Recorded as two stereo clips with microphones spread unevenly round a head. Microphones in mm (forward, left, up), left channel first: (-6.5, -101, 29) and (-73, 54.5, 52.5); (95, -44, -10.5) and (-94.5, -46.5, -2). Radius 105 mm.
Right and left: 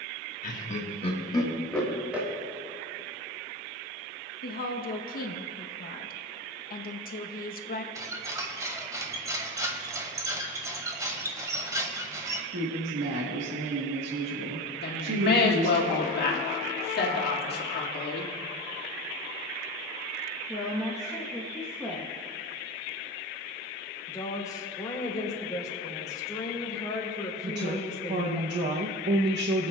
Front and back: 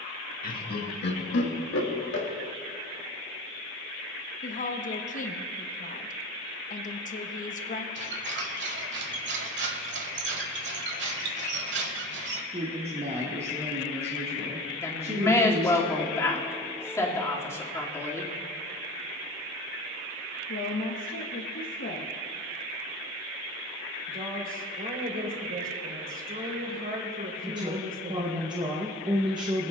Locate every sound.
0.4 s laughter: 35° right, 1.7 m; by 2.3 s 30° left, 1.8 m
4.4 s a woman speaking: 45° right, 1.1 m
8.0 s a squeak: straight behind, 1.3 m
12.5 s a woman speaking: 115° left, 1.6 m
14.8 s a woman speaking: 75° right, 2 m
20.5 s a woman speaking: 20° left, 1.2 m
24.1 s a woman speaking: 135° right, 3.5 m
27.4 s a woman speaking: 110° left, 0.9 m